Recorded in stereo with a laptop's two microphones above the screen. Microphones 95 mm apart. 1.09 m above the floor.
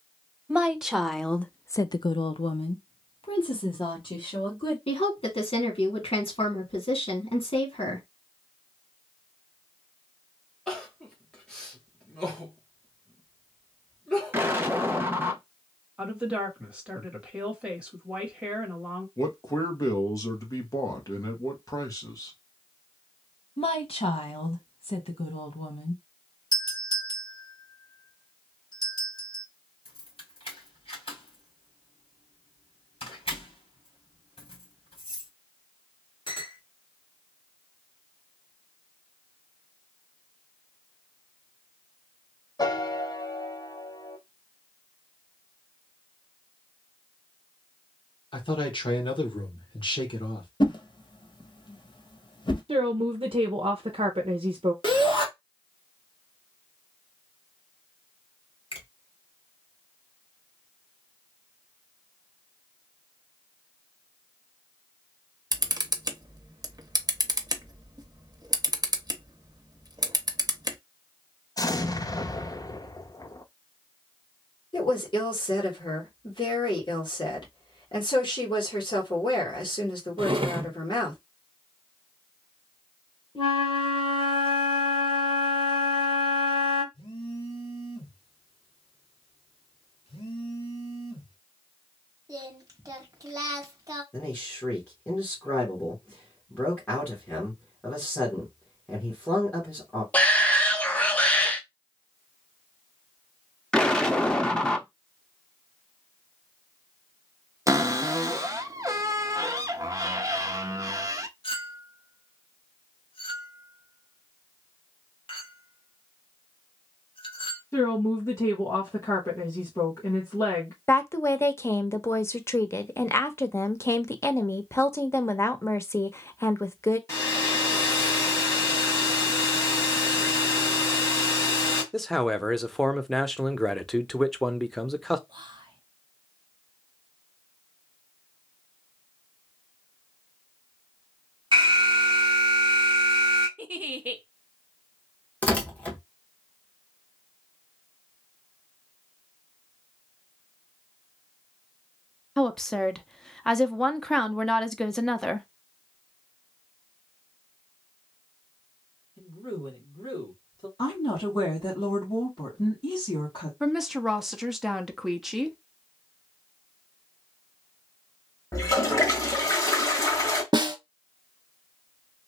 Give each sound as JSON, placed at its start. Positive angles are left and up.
{"t": 0.5, "sound": "a woman speaking", "side_deg": -10, "distance_m": 1.0}
{"t": 4.9, "sound": "a woman speaking", "side_deg": 75, "distance_m": 1.7}
{"t": 10.7, "sound": "crying", "side_deg": 5, "distance_m": 1.1}
{"t": 14.3, "sound": "an explosion", "side_deg": -25, "distance_m": 0.5}
{"t": 16.0, "sound": "a woman speaking", "side_deg": -10, "distance_m": 1.2}
{"t": 19.2, "sound": "a man speaking", "side_deg": 35, "distance_m": 1.0}
{"t": 23.6, "sound": "a woman speaking", "side_deg": 80, "distance_m": 1.2}
{"t": 26.5, "sound": "a doorbell", "side_deg": 40, "distance_m": 2.0}
{"t": 29.9, "sound": "keys jangling", "side_deg": 70, "distance_m": 2.0}
{"t": 36.3, "sound": "a clink", "side_deg": 55, "distance_m": 1.6}
{"t": 42.6, "sound": "a piano", "side_deg": 40, "distance_m": 0.7}
{"t": 48.3, "sound": "a man speaking", "side_deg": 60, "distance_m": 1.4}
{"t": 50.6, "sound": "a whoosh", "side_deg": 55, "distance_m": 0.8}
{"t": 52.7, "sound": "a woman speaking", "side_deg": -75, "distance_m": 0.7}
{"t": 54.8, "sound": "a shout", "side_deg": 55, "distance_m": 1.5}
{"t": 58.7, "sound": "a finger snap", "side_deg": 75, "distance_m": 2.0}
{"t": 65.5, "sound": "a camera shutter", "side_deg": -40, "distance_m": 0.7}
{"t": 71.6, "sound": "an explosion", "side_deg": 40, "distance_m": 0.6}
{"t": 74.7, "sound": "a woman speaking", "side_deg": 55, "distance_m": 1.7}
{"t": 80.2, "sound": "a drawer", "side_deg": -60, "distance_m": 0.7}
{"t": 83.3, "sound": "a flute", "side_deg": 60, "distance_m": 1.6}
{"t": 86.9, "sound": "a phone buzzing", "side_deg": 75, "distance_m": 1.7}
{"t": 92.3, "sound": "singing", "side_deg": -35, "distance_m": 0.9}
{"t": 94.1, "sound": "a man speaking", "side_deg": 15, "distance_m": 1.4}
{"t": 100.1, "sound": "a shout", "side_deg": 15, "distance_m": 0.8}
{"t": 103.7, "sound": "an explosion", "side_deg": 10, "distance_m": 0.6}
{"t": 107.7, "sound": "a cupboard door", "side_deg": -35, "distance_m": 0.6}
{"t": 111.4, "sound": "a clink", "side_deg": 65, "distance_m": 1.0}
{"t": 117.7, "sound": "a woman speaking", "side_deg": 30, "distance_m": 1.0}
{"t": 120.9, "sound": "a woman speaking", "side_deg": 30, "distance_m": 0.7}
{"t": 127.1, "sound": "a hair dryer", "side_deg": 30, "distance_m": 1.3}
{"t": 131.9, "sound": "a man speaking", "side_deg": 0, "distance_m": 0.7}
{"t": 135.3, "sound": "whispering", "side_deg": -50, "distance_m": 1.1}
{"t": 141.5, "sound": "an alarm", "side_deg": -55, "distance_m": 0.9}
{"t": 143.6, "sound": "a giggle", "side_deg": -15, "distance_m": 0.5}
{"t": 145.4, "sound": "tearing paper", "side_deg": 15, "distance_m": 0.9}
{"t": 152.4, "sound": "a woman speaking", "side_deg": 5, "distance_m": 0.6}
{"t": 159.2, "sound": "a man speaking", "side_deg": 45, "distance_m": 1.8}
{"t": 160.8, "sound": "a woman speaking", "side_deg": 45, "distance_m": 1.6}
{"t": 163.6, "sound": "a woman speaking", "side_deg": -5, "distance_m": 0.6}
{"t": 168.5, "sound": "a toilet flushing", "side_deg": 35, "distance_m": 1.0}
{"t": 170.5, "sound": "a snare drum", "side_deg": -45, "distance_m": 0.6}